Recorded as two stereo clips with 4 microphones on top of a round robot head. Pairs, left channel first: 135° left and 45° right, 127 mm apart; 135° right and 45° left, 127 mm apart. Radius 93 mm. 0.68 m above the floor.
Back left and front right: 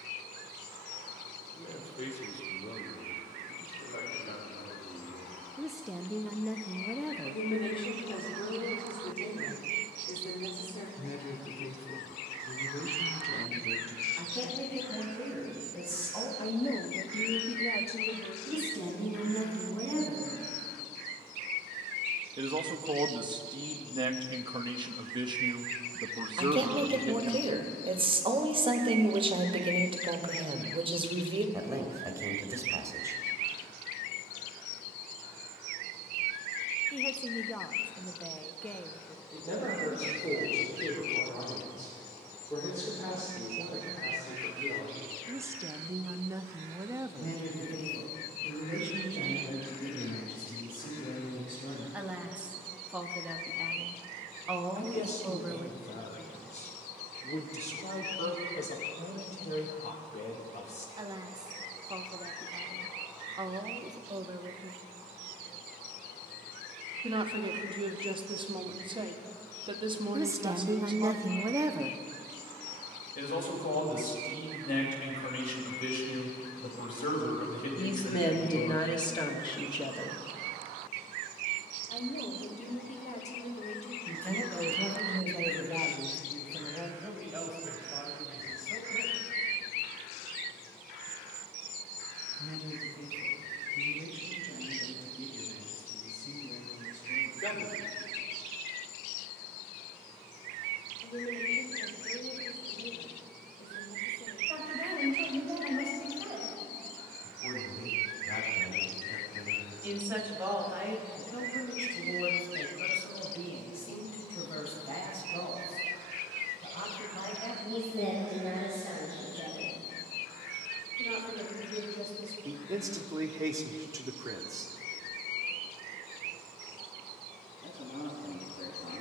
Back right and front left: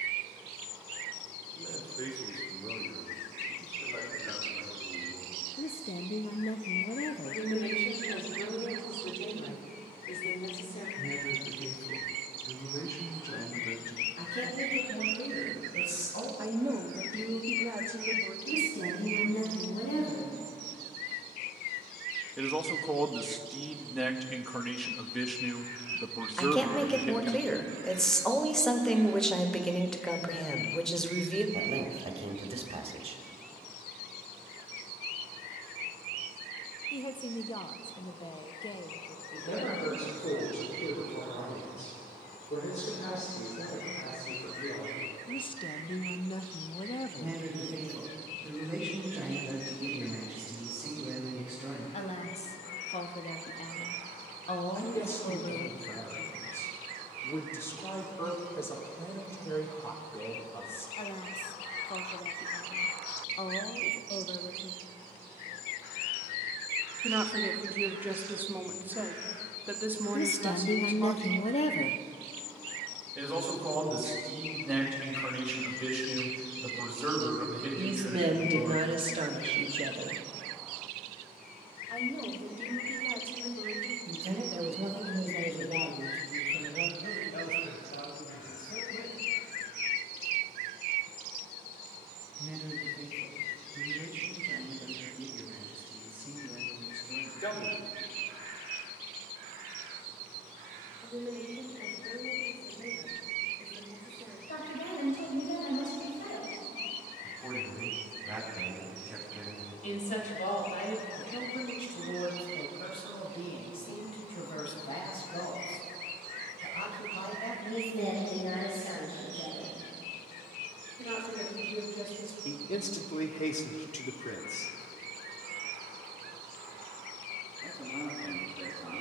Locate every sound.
1.5 s a man speaking: straight behind, 2.5 m; by 5.4 s 135° left, 5.5 m
5.6 s a woman speaking: 135° right, 0.6 m
7.2 s a woman speaking: straight behind, 2 m
11.0 s a man speaking: 165° left, 3 m
14.2 s a woman speaking: 155° right, 4.5 m
16.4 s a woman speaking: 115° left, 1.0 m
18.4 s a woman speaking: 165° right, 5 m
22.4 s a man speaking: 45° right, 0.9 m
26.4 s a woman speaking: 50° right, 1.3 m
31.5 s a man speaking: 15° left, 1.8 m
36.9 s a woman speaking: 155° right, 0.8 m
39.3 s a man speaking: 160° right, 2.5 m
45.3 s a woman speaking: 105° right, 0.7 m
47.1 s a man speaking: 125° left, 3.5 m
51.9 s a woman speaking: 125° right, 1.3 m
54.8 s a man speaking: 155° left, 2.5 m
61.0 s a woman speaking: 100° right, 1.1 m
67.0 s a woman speaking: 25° right, 1.1 m
70.1 s a woman speaking: 110° right, 0.8 m
73.2 s a man speaking: 125° left, 3.5 m
77.8 s a woman speaking: 85° left, 1.3 m
81.9 s a woman speaking: 125° left, 2 m
84.0 s a man speaking: 60° left, 1.9 m
87.0 s a man speaking: 135° right, 4.5 m
92.4 s a man speaking: 120° left, 4 m
97.4 s a man speaking: 175° left, 2 m
101.0 s a woman speaking: 125° left, 1.6 m
104.5 s a woman speaking: 130° right, 3.5 m
107.2 s a man speaking: 125° left, 4.5 m
109.8 s a woman speaking: 120° right, 2.5 m
111.2 s a woman speaking: straight behind, 4 m
117.6 s a woman speaking: 155° right, 3 m
121.0 s a woman speaking: straight behind, 4.5 m
122.5 s a man speaking: 110° right, 1.3 m
127.6 s a man speaking: 145° left, 5 m